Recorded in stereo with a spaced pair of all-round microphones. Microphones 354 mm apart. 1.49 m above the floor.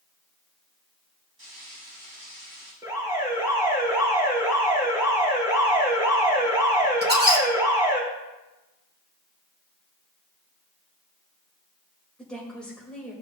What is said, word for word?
The deck was clear.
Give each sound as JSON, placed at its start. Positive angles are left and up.
{"t": 1.4, "sound": "frying", "side_deg": -90, "distance_m": 4.5}
{"t": 2.8, "sound": "an alarm", "side_deg": -10, "distance_m": 3.5}
{"t": 7.0, "sound": "a squeak", "side_deg": -25, "distance_m": 1.2}
{"t": 12.2, "sound": "a woman speaking", "side_deg": 5, "distance_m": 3.0}